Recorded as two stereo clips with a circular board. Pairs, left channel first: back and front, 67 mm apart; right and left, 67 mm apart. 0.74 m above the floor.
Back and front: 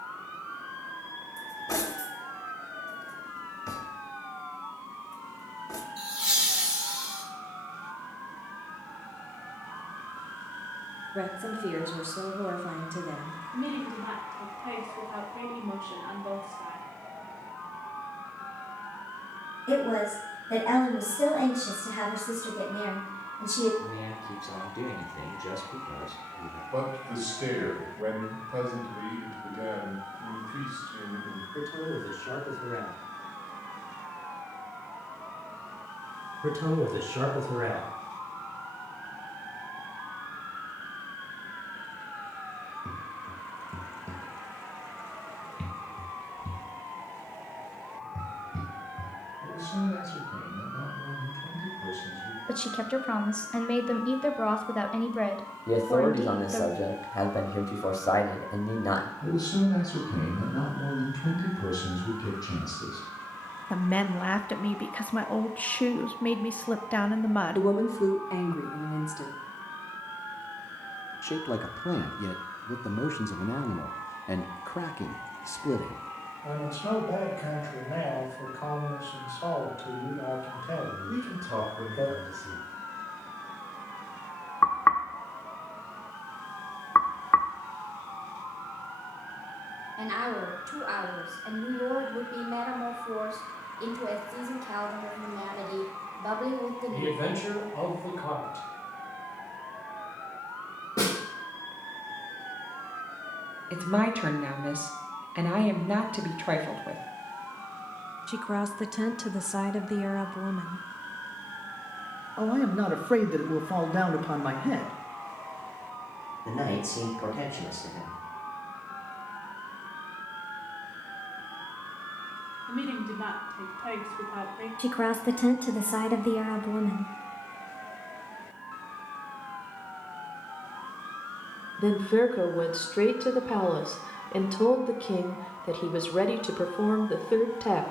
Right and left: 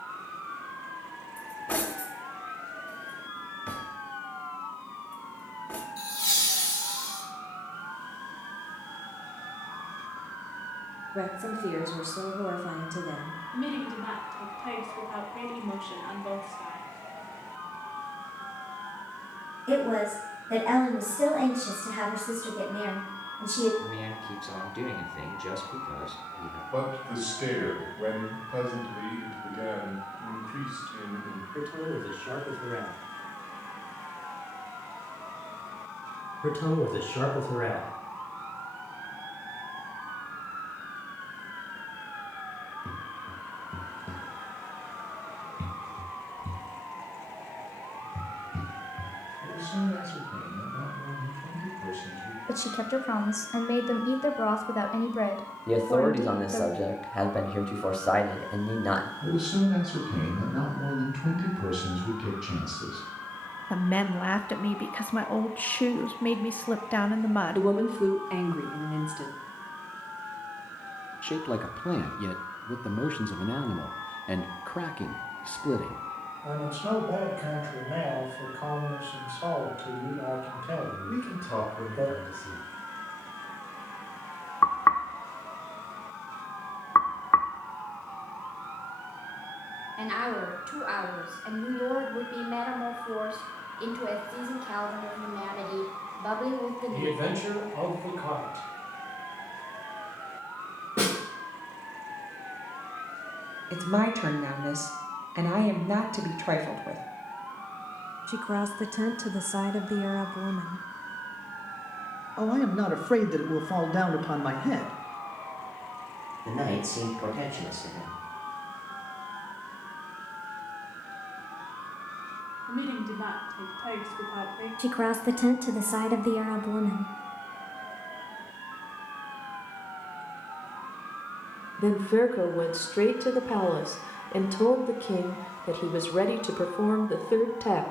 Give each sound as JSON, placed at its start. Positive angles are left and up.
{"t": 1.4, "sound": "cutlery clinking", "azimuth_deg": -155, "distance_m": 0.7}
{"t": 6.0, "sound": "laughter", "azimuth_deg": -40, "distance_m": 1.0}
{"t": 11.1, "sound": "a woman speaking", "azimuth_deg": 50, "distance_m": 1.7}
{"t": 13.5, "sound": "a woman speaking", "azimuth_deg": 5, "distance_m": 2.5}
{"t": 19.7, "sound": "a woman speaking", "azimuth_deg": 135, "distance_m": 5.0}
{"t": 23.8, "sound": "a man speaking", "azimuth_deg": -175, "distance_m": 2.5}
{"t": 26.7, "sound": "a man speaking", "azimuth_deg": 15, "distance_m": 3.5}
{"t": 31.5, "sound": "a man speaking", "azimuth_deg": 155, "distance_m": 2.0}
{"t": 36.4, "sound": "a man speaking", "azimuth_deg": -30, "distance_m": 2.5}
{"t": 42.9, "sound": "footsteps", "azimuth_deg": 25, "distance_m": 2.5}
{"t": 49.4, "sound": "a man speaking", "azimuth_deg": 135, "distance_m": 4.0}
{"t": 52.5, "sound": "a woman speaking", "azimuth_deg": -110, "distance_m": 0.8}
{"t": 55.7, "sound": "a man speaking", "azimuth_deg": -170, "distance_m": 1.2}
{"t": 59.2, "sound": "a man speaking", "azimuth_deg": 160, "distance_m": 5.0}
{"t": 63.7, "sound": "a woman speaking", "azimuth_deg": -135, "distance_m": 0.5}
{"t": 67.5, "sound": "a woman speaking", "azimuth_deg": 165, "distance_m": 1.3}
{"t": 71.2, "sound": "a man speaking", "azimuth_deg": -155, "distance_m": 0.7}
{"t": 76.4, "sound": "a man speaking", "azimuth_deg": 140, "distance_m": 3.5}
{"t": 81.1, "sound": "a man speaking", "azimuth_deg": -25, "distance_m": 3.0}
{"t": 84.6, "sound": "knocking", "azimuth_deg": -130, "distance_m": 0.6}
{"t": 90.0, "sound": "a woman speaking", "azimuth_deg": 20, "distance_m": 1.7}
{"t": 96.9, "sound": "a man speaking", "azimuth_deg": 130, "distance_m": 3.5}
{"t": 101.0, "sound": "a snare drum", "azimuth_deg": 145, "distance_m": 5.5}
{"t": 103.7, "sound": "a woman speaking", "azimuth_deg": 60, "distance_m": 1.0}
{"t": 108.3, "sound": "a woman speaking", "azimuth_deg": 80, "distance_m": 0.6}
{"t": 112.4, "sound": "a man speaking", "azimuth_deg": 30, "distance_m": 1.0}
{"t": 116.5, "sound": "a man speaking", "azimuth_deg": 135, "distance_m": 2.5}
{"t": 122.7, "sound": "a woman speaking", "azimuth_deg": 65, "distance_m": 1.4}
{"t": 124.8, "sound": "a woman speaking", "azimuth_deg": 130, "distance_m": 0.9}
{"t": 131.8, "sound": "a woman speaking", "azimuth_deg": -125, "distance_m": 0.8}